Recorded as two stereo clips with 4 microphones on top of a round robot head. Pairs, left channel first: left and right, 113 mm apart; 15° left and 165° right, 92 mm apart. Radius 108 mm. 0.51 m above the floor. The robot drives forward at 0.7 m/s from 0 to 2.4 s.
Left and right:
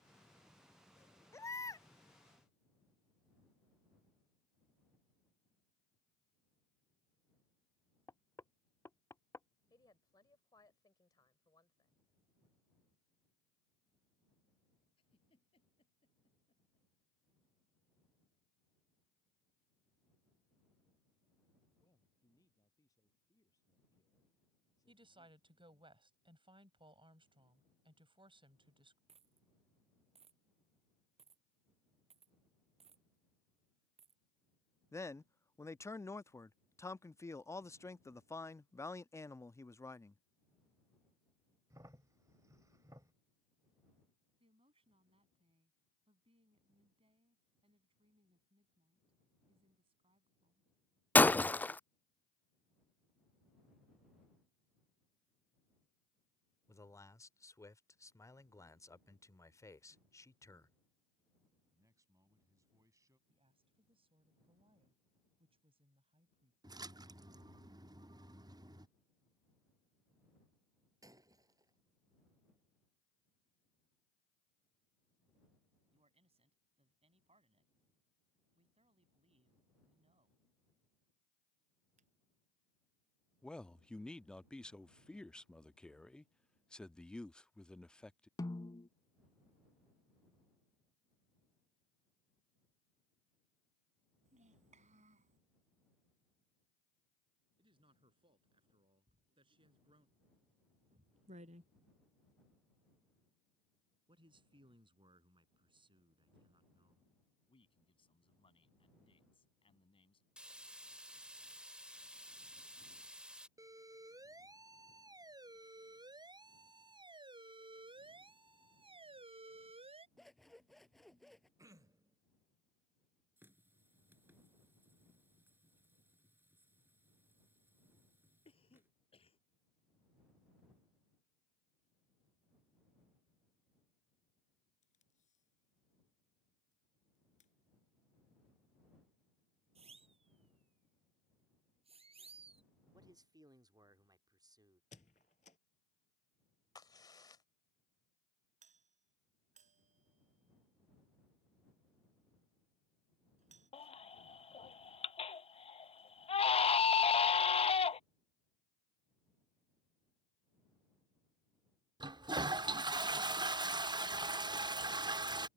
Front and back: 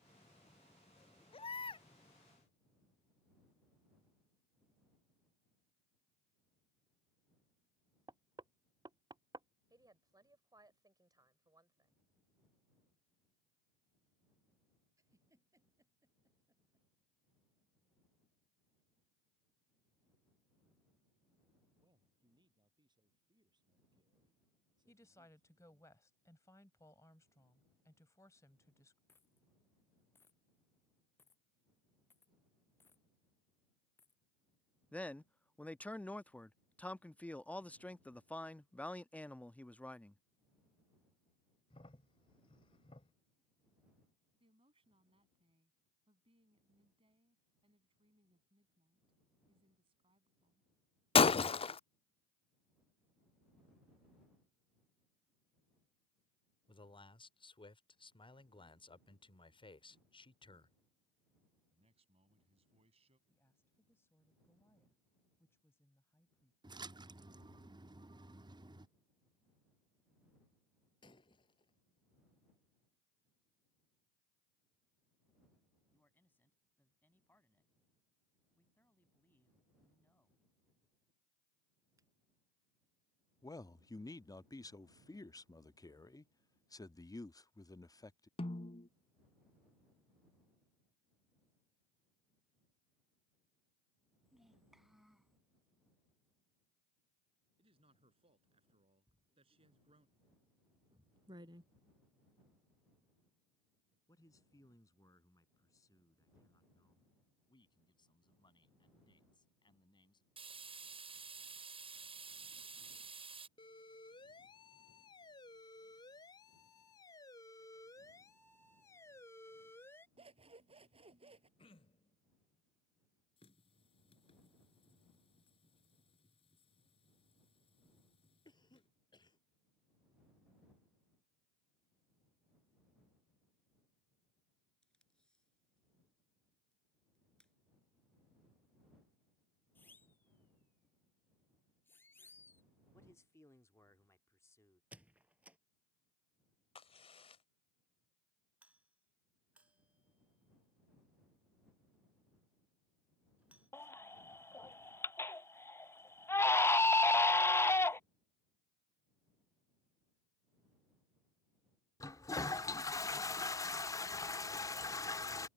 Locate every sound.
1.3 s a baby crying: 25° left; by 1.9 s 35° left
8.1 s knocking: 155° left
9.7 s a woman speaking: 145° left
15.0 s a giggle: 135° left
21.8 s a man speaking: 155° left
24.9 s a woman speaking: 50° right
29.1 s a dropped coin: 55° right
34.9 s a man speaking: 70° left
41.7 s a crack: 25° right
44.4 s a woman speaking: 135° right
51.1 s breaking glass: 15° left
56.7 s a man speaking: 30° left
61.7 s a man speaking: 155° right
63.3 s a woman speaking: 55° right
66.6 s a splash: 140° right
71.0 s breaking glass: 30° right
75.9 s a man speaking: 60° right
82.0 s a finger snap: 105° right
83.4 s a man speaking: 10° left
88.4 s a snare drum: 30° left
94.2 s a child speaking: 80° right
97.6 s a man speaking: 140° right
99.1 s writing: 115° right
104.1 s a man speaking: 45° right
107.5 s a man speaking: 50° left
110.4 s frying: 170° right
113.6 s a siren: 30° right; by 120.1 s 60° right
120.2 s scissors: straight behind
121.6 s throat clearing: 25° right
123.4 s a running tap: 20° right
128.4 s a cough: 55° left
134.8 s tape being pulled: 95° left
139.8 s a siren: 60° right; by 142.6 s 55° right
142.9 s a man speaking: 40° right
144.9 s a squeak: 125° left
146.8 s a crack: 35° left
148.6 s a doorbell: 90° right
153.7 s a baby crying: 75° left
162.0 s a toilet flushing: 40° right